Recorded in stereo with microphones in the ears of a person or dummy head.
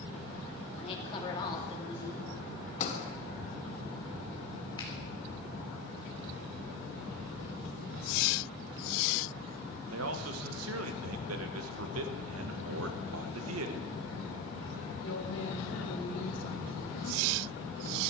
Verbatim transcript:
I can't cover it all. They also sincerely think that it is forbidden and poured upon the deity.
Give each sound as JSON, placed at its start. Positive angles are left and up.
{"t": 0.8, "sound": "a woman speaking", "side_deg": 35, "distance_m": 3.0}
{"t": 2.8, "sound": "a sliding door", "side_deg": 40, "distance_m": 1.8}
{"t": 4.8, "sound": "a finger snap", "side_deg": 25, "distance_m": 3.5}
{"t": 9.9, "sound": "a man speaking", "side_deg": -85, "distance_m": 1.5}
{"t": 15.0, "sound": "a woman speaking", "side_deg": 85, "distance_m": 4.5}